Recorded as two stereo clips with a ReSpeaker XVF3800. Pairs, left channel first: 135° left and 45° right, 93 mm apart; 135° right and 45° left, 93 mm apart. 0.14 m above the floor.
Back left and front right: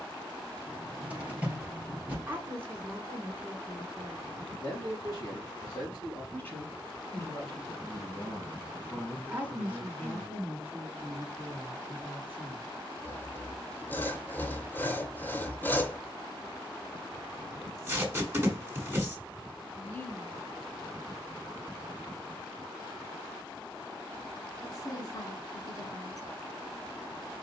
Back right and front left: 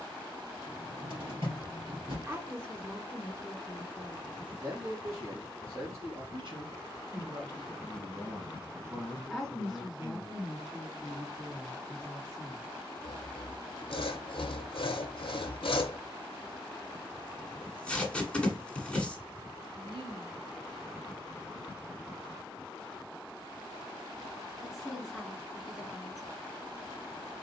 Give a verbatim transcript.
Atlas has launched a nuclear proliferation. Deadly appreciated. Said to the future. Atlas has launched a nuclear proliferation.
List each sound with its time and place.
0.7 s a cupboard door: 30° left, 2.5 m
2.3 s a woman speaking: 5° left, 1.9 m
4.6 s a man speaking: 95° left, 2.5 m
6.3 s a woman speaking: 70° left, 4 m
7.8 s a man speaking: 75° left, 1.4 m
9.3 s a woman speaking: 20° right, 1.7 m
13.0 s sawing: 155° right, 0.7 m
17.6 s tape being pulled: 70° right, 1.6 m
19.8 s a woman speaking: 65° left, 2.5 m
24.6 s a woman speaking: 135° left, 1.4 m